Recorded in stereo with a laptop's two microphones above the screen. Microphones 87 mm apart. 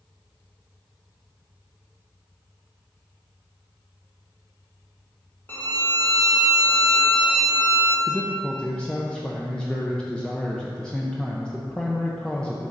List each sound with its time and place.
5.5 s a violin: 25° left (ahead or behind), 1.2 m
8.1 s a man speaking: 10° left (ahead or behind), 0.5 m